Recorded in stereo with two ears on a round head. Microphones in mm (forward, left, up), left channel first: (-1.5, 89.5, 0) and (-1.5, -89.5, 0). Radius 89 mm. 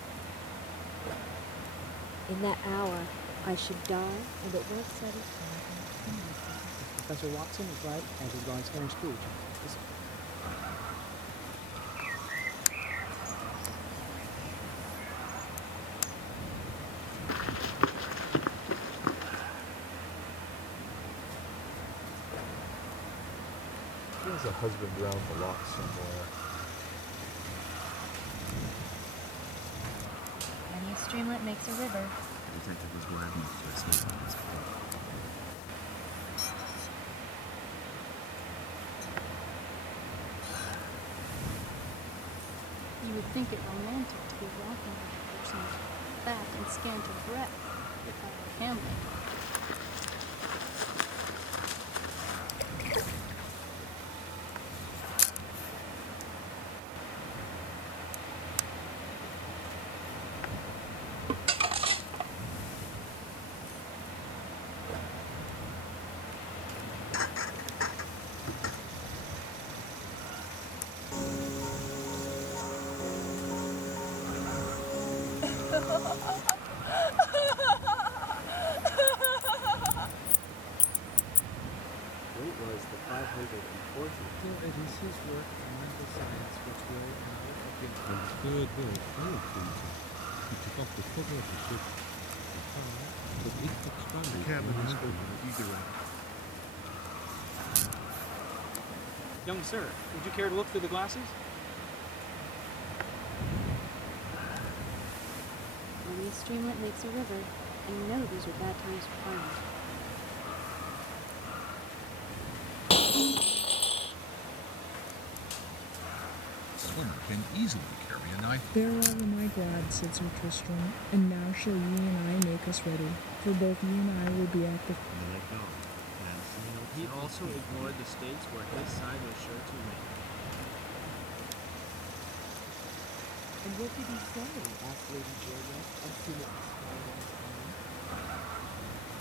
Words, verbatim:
In that hour, I should die, and it won't satisfy me. Professor Watson is right, as is Lawrence Scrooge. He has a husband around the lot somewhere. Any streamlet makes a river. The detective was glad enough to escape on this point. You would think it romantic to be walking with a person's fat and scanty breath if I were Hamlet. Great was the five hundred fortieth. Still, it is his work in mental science which will, in our opinion, transferred very powerfully. He took off the cover of the ship, the car, but it expanded. The cabin is open either way. Young sir, would you care to look through the glasses? Only a streamlet makes a river, and you know these are bad times for farmers. Swimmer can easily carry a knife. Farewell, my glad, said Sir Tristram, and now shall ye and I make us ready, for both ye and I will be at the... He also ignored the states where his side was sure to win. And what did he say? Asked Lady Georgia, as soon as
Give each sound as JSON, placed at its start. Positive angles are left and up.
{"t": 2.3, "sound": "a woman speaking", "side_deg": 25}
{"t": 6.8, "sound": "a man speaking", "side_deg": -20}
{"t": 12.0, "sound": "a bird", "side_deg": -5}
{"t": 17.3, "sound": "running footsteps", "side_deg": 75}
{"t": 24.2, "sound": "a man speaking", "side_deg": 15}
{"t": 30.7, "sound": "a woman speaking", "side_deg": -5}
{"t": 32.5, "sound": "a man speaking", "side_deg": 75}
{"t": 36.4, "sound": "a squeak", "side_deg": 85}
{"t": 43.0, "sound": "a woman speaking", "side_deg": -15}
{"t": 49.3, "sound": "running footsteps", "side_deg": 65}
{"t": 52.5, "sound": "a splash", "side_deg": 60}
{"t": 61.3, "sound": "crumpling", "side_deg": -30}
{"t": 66.7, "sound": "dishes clattering", "side_deg": 70}
{"t": 71.1, "sound": "a piano", "side_deg": 15}
{"t": 75.4, "sound": "laughter", "side_deg": 15}
{"t": 79.1, "sound": "keys jangling", "side_deg": 60}
{"t": 82.3, "sound": "a man speaking", "side_deg": 20}
{"t": 84.4, "sound": "a man speaking", "side_deg": 55}
{"t": 88.1, "sound": "a man speaking", "side_deg": 65}
{"t": 94.3, "sound": "a man speaking", "side_deg": 60}
{"t": 99.5, "sound": "a man speaking", "side_deg": 5}
{"t": 106.0, "sound": "a woman speaking", "side_deg": -20}
{"t": 112.9, "sound": "breaking glass", "side_deg": 30}
{"t": 116.8, "sound": "a man speaking", "side_deg": 65}
{"t": 118.7, "sound": "a woman speaking", "side_deg": 45}
{"t": 125.1, "sound": "a man speaking", "side_deg": -35}
{"t": 126.9, "sound": "a man speaking", "side_deg": 0}
{"t": 133.6, "sound": "a woman speaking", "side_deg": -5}